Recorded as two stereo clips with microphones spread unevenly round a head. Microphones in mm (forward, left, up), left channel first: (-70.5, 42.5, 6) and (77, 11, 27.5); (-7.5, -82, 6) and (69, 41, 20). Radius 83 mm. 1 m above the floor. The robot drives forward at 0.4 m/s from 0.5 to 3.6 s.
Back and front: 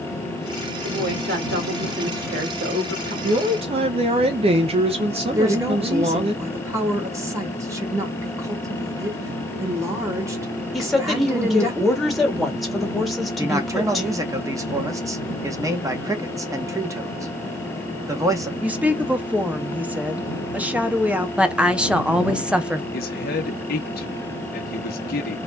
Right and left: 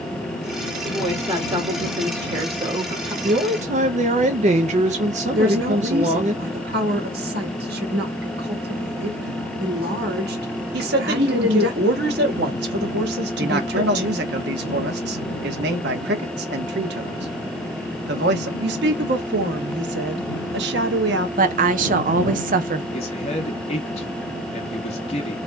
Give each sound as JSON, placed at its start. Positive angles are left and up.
{"t": 0.8, "sound": "a woman speaking", "azimuth_deg": 5, "distance_m": 2.5}
{"t": 3.2, "sound": "a man speaking", "azimuth_deg": 25, "distance_m": 0.8}
{"t": 5.3, "sound": "a woman speaking", "azimuth_deg": 60, "distance_m": 2.0}
{"t": 10.7, "sound": "a woman speaking", "azimuth_deg": 80, "distance_m": 1.7}
{"t": 13.4, "sound": "a man speaking", "azimuth_deg": 60, "distance_m": 1.4}
{"t": 18.6, "sound": "a woman speaking", "azimuth_deg": 70, "distance_m": 1.2}
{"t": 21.4, "sound": "a woman speaking", "azimuth_deg": 75, "distance_m": 0.7}
{"t": 22.9, "sound": "a man speaking", "azimuth_deg": -175, "distance_m": 1.5}